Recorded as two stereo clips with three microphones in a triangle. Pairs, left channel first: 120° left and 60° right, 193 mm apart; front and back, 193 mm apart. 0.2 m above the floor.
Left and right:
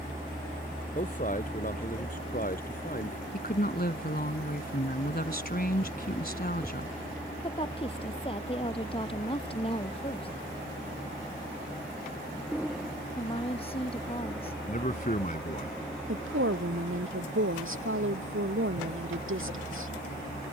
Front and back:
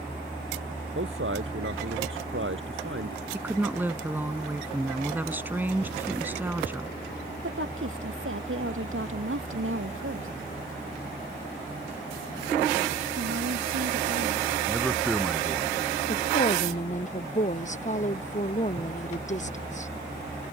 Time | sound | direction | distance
0.9 | a man speaking | 170° left | ?
3.3 | a woman speaking | 100° left | ?
7.4 | a woman speaking | straight behind | ?
13.2 | a woman speaking | straight behind | ?
14.7 | a man speaking | 90° left | ?
16.1 | a woman speaking | 55° right | ?